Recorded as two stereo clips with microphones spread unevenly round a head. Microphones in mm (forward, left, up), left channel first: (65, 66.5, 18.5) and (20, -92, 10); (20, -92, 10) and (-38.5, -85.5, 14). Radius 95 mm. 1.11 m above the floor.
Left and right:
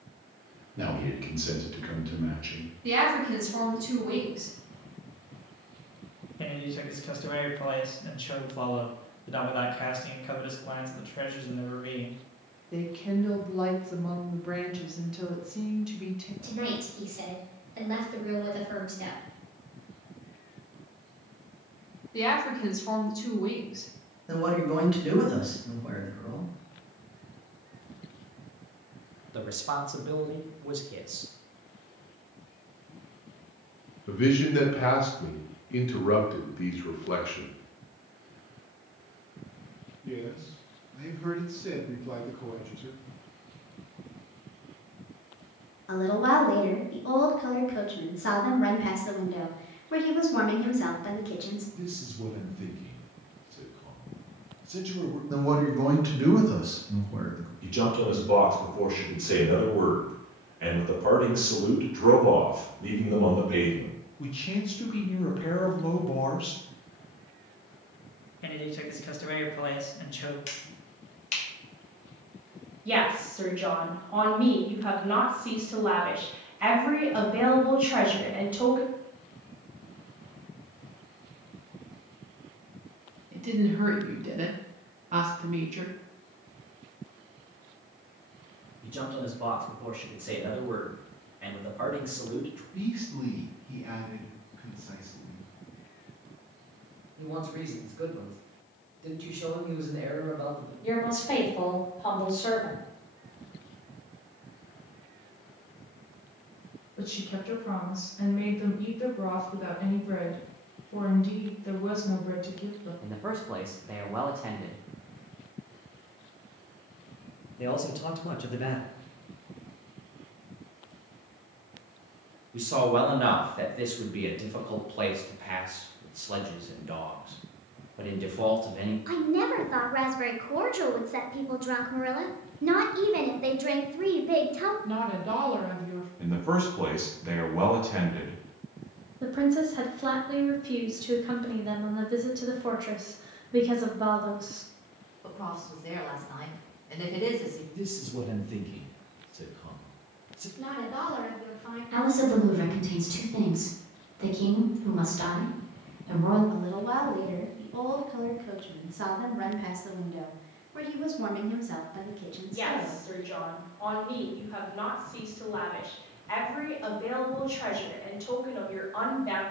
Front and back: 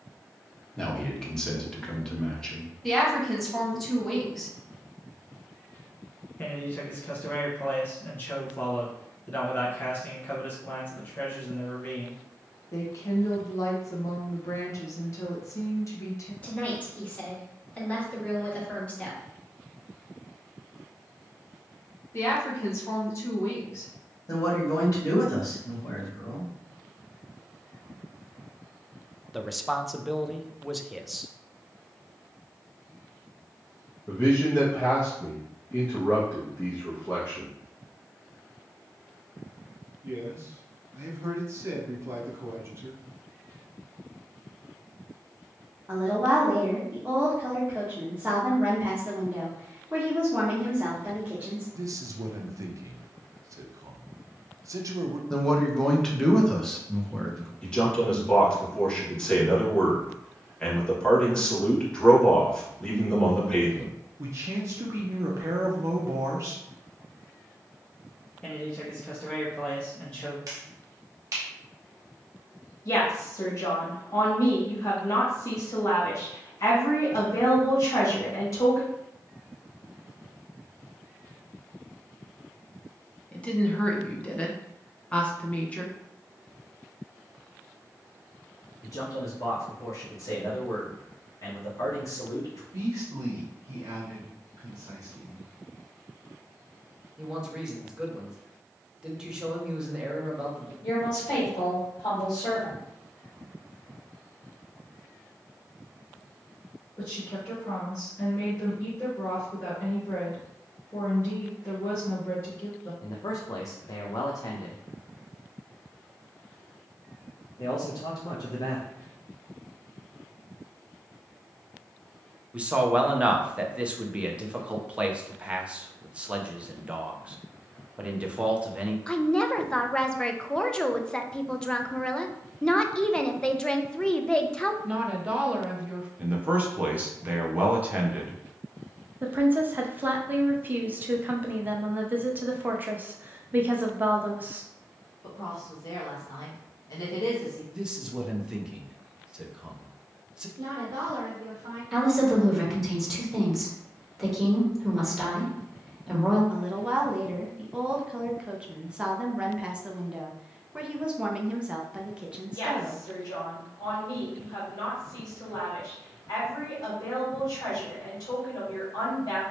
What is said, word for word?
Now he had consented to come to Matching. The Africans formed two wings. Kennedy took his customary place, and Cho followed, but not without casting a covetous glance at the treasures in the ravine. They kindled lights among the branches until it seemed to be... T- Tonight, he said, and left the room with a firm step. The Africans formed two wings. Then what are you going to do with us? inquired the girl. The responsibility was his. A vision that passed me interrupted these reflections. Yes, I have heard it said, replied the coadjutor. A little while later, the old colored coachman saw them run past the window, where he was warming himself by the kitchens. This is what I'm thinking, said Colin. Said you were, then what are you going to do with us? inquired the coachman. He jumped on his box before she could say another word, and with a parting salute, drove off, leaving them on the pavement. We chanced to be near a pair of low bars. Kennedy took his customary place and choked. Yes, Sir John, on me you have not ceased to lavish every available treasure and token. It didn't hurt you, did it? asked the Major. He jumped on his box before she could say another word, and with a parting salute... Beastly, he added concisely. He wants reasons, good ones. Didn't you show him he was in error about the... Your most faithful, humble servant. But she kept her promise, and made them eat their broth without any bread, for indeed there was no bread to give them. In the first place, they are well attended. They also talked much of the battle. We saw well enough that this would be a difficult place to pass with sledges and dogs. But in default of any... I never thought raspberry cordial would set people drunk, Marilla. Not even if they drank three big tum... Not a dollar of your... In the first place, they are well attended. The princess had flatly refused to accompany them on the visit to the fortress because of Baldos. But Crofts was there last night, and if it is as he... This is what I'm thinking, said Colin. Not a dollar of your fine... Alice of the Louvre contains two things. The king, who must die, and royal... A little while later, the old colored coachman saw them run past the window, where he was warming himself by the kitchen stove. Yes, Sir John, on me you have not ceased to lavish every available treasure and token of your unbounded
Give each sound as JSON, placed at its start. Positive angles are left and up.
{"t": 0.8, "sound": "a man speaking", "azimuth_deg": -85, "distance_m": 1.4}
{"t": 2.8, "sound": "a woman speaking", "azimuth_deg": -95, "distance_m": 1.6}
{"t": 6.4, "sound": "a man speaking", "azimuth_deg": 25, "distance_m": 0.8}
{"t": 12.7, "sound": "a woman speaking", "azimuth_deg": -20, "distance_m": 1.1}
{"t": 16.4, "sound": "a woman speaking", "azimuth_deg": -75, "distance_m": 2.0}
{"t": 22.1, "sound": "a woman speaking", "azimuth_deg": 10, "distance_m": 0.9}
{"t": 24.3, "sound": "a man speaking", "azimuth_deg": -20, "distance_m": 1.6}
{"t": 29.3, "sound": "a man speaking", "azimuth_deg": -100, "distance_m": 0.6}
{"t": 34.1, "sound": "a man speaking", "azimuth_deg": 70, "distance_m": 0.6}
{"t": 40.0, "sound": "a man speaking", "azimuth_deg": -165, "distance_m": 0.8}
{"t": 45.9, "sound": "a woman speaking", "azimuth_deg": 95, "distance_m": 0.9}
{"t": 51.8, "sound": "a man speaking", "azimuth_deg": -160, "distance_m": 0.6}
{"t": 55.3, "sound": "a man speaking", "azimuth_deg": -70, "distance_m": 0.8}
{"t": 57.6, "sound": "a man speaking", "azimuth_deg": -80, "distance_m": 1.7}
{"t": 64.2, "sound": "a man speaking", "azimuth_deg": 130, "distance_m": 0.6}
{"t": 68.4, "sound": "a man speaking", "azimuth_deg": 70, "distance_m": 0.7}
{"t": 70.5, "sound": "a finger snap", "azimuth_deg": 125, "distance_m": 0.5}
{"t": 72.8, "sound": "a woman speaking", "azimuth_deg": -25, "distance_m": 1.7}
{"t": 83.3, "sound": "a woman speaking", "azimuth_deg": -70, "distance_m": 1.0}
{"t": 88.8, "sound": "a man speaking", "azimuth_deg": -30, "distance_m": 1.4}
{"t": 92.7, "sound": "a man speaking", "azimuth_deg": -165, "distance_m": 0.9}
{"t": 97.2, "sound": "a man speaking", "azimuth_deg": -110, "distance_m": 1.4}
{"t": 100.8, "sound": "a woman speaking", "azimuth_deg": 10, "distance_m": 1.7}
{"t": 107.0, "sound": "a woman speaking", "azimuth_deg": 55, "distance_m": 1.1}
{"t": 113.0, "sound": "a man speaking", "azimuth_deg": -30, "distance_m": 0.5}
{"t": 117.6, "sound": "a man speaking", "azimuth_deg": 35, "distance_m": 0.7}
{"t": 122.5, "sound": "a man speaking", "azimuth_deg": -115, "distance_m": 0.8}
{"t": 129.1, "sound": "a woman speaking", "azimuth_deg": -80, "distance_m": 0.6}
{"t": 134.8, "sound": "a woman speaking", "azimuth_deg": -120, "distance_m": 0.8}
{"t": 136.2, "sound": "a man speaking", "azimuth_deg": -155, "distance_m": 0.6}
{"t": 139.2, "sound": "a woman speaking", "azimuth_deg": -145, "distance_m": 0.6}
{"t": 145.2, "sound": "a woman speaking", "azimuth_deg": 0, "distance_m": 1.1}
{"t": 147.7, "sound": "a man speaking", "azimuth_deg": -110, "distance_m": 0.7}
{"t": 150.6, "sound": "a woman speaking", "azimuth_deg": 165, "distance_m": 0.7}
{"t": 151.9, "sound": "a woman speaking", "azimuth_deg": -100, "distance_m": 1.4}
{"t": 156.5, "sound": "a woman speaking", "azimuth_deg": -115, "distance_m": 0.7}
{"t": 162.5, "sound": "a woman speaking", "azimuth_deg": 5, "distance_m": 1.8}